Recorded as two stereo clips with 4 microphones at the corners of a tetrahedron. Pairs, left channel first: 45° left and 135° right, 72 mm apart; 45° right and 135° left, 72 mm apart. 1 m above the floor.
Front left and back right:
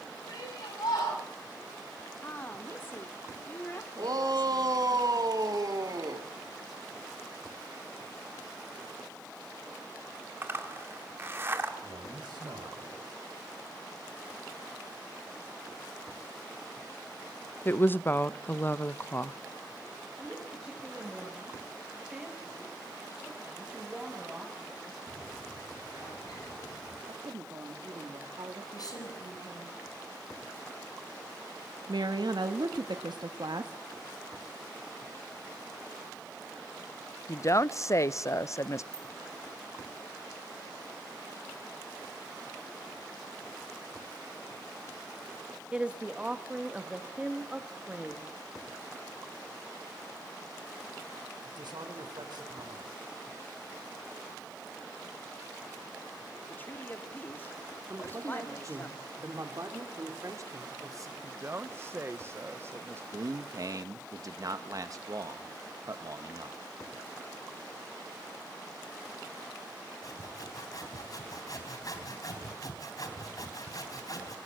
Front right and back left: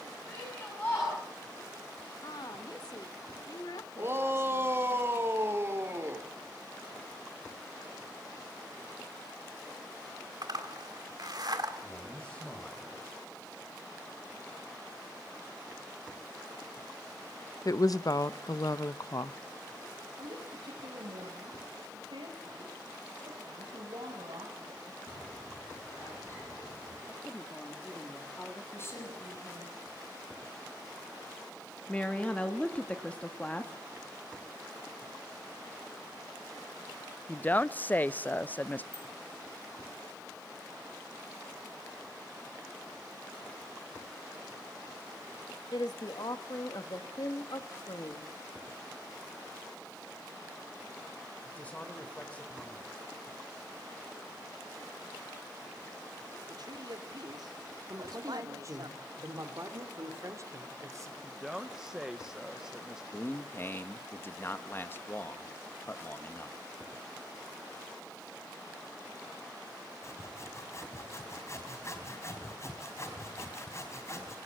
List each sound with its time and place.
0.3 s a shout: 25° left, 8.5 m
2.2 s a woman speaking: 15° right, 2.5 m
4.0 s a shout: 170° right, 2.5 m
10.4 s a zipper: 165° left, 1.9 m
11.8 s a man speaking: 125° right, 5.5 m
17.6 s a woman speaking: 15° right, 0.6 m
20.2 s a woman speaking: 145° left, 4.5 m
25.1 s a bird: 15° left, 9.5 m
27.1 s a woman speaking: 115° right, 2.5 m
28.7 s a woman speaking: 15° left, 6.5 m
31.9 s a woman speaking: 120° right, 1.3 m
37.3 s a woman speaking: 15° left, 0.5 m
38.9 s a bicycle bell: 80° left, 4.5 m
45.7 s a woman speaking: 60° right, 1.6 m
51.5 s a man speaking: 115° right, 3.5 m
56.5 s a man speaking: 110° left, 2 m
57.9 s a man speaking: straight behind, 2.5 m
61.2 s a woman speaking: 150° right, 0.8 m
63.1 s a man speaking: 100° right, 1.4 m
70.0 s sawing: 5° left, 3.5 m